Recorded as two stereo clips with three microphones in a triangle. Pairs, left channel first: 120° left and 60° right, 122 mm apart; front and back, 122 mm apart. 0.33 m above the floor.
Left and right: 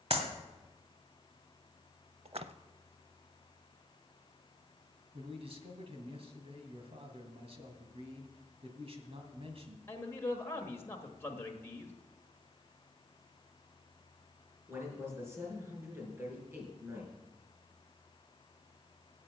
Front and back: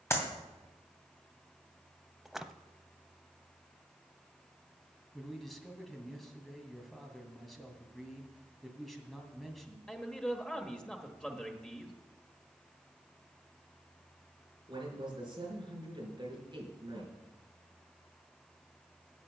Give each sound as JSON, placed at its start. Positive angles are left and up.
{"t": 0.1, "sound": "a clap", "azimuth_deg": -60, "distance_m": 2.0}
{"t": 2.2, "sound": "a splash", "azimuth_deg": -95, "distance_m": 0.5}
{"t": 5.1, "sound": "a man speaking", "azimuth_deg": -90, "distance_m": 2.0}
{"t": 9.9, "sound": "a man speaking", "azimuth_deg": 75, "distance_m": 1.1}
{"t": 14.7, "sound": "a man speaking", "azimuth_deg": -130, "distance_m": 4.5}